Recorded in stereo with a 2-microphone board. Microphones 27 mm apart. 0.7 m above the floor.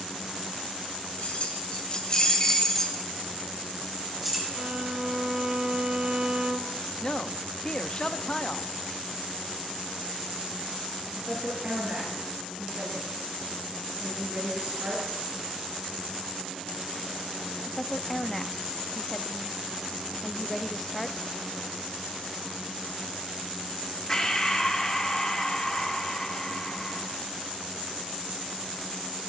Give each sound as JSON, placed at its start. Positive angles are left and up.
{"t": 1.2, "sound": "keys jangling", "side_deg": 50, "distance_m": 2.5}
{"t": 4.5, "sound": "a violin", "side_deg": -35, "distance_m": 1.0}
{"t": 7.0, "sound": "a man speaking", "side_deg": 30, "distance_m": 0.7}
{"t": 11.2, "sound": "a woman speaking", "side_deg": -40, "distance_m": 9.0}
{"t": 17.7, "sound": "a woman speaking", "side_deg": 10, "distance_m": 0.6}
{"t": 24.1, "sound": "breathing", "side_deg": 20, "distance_m": 2.0}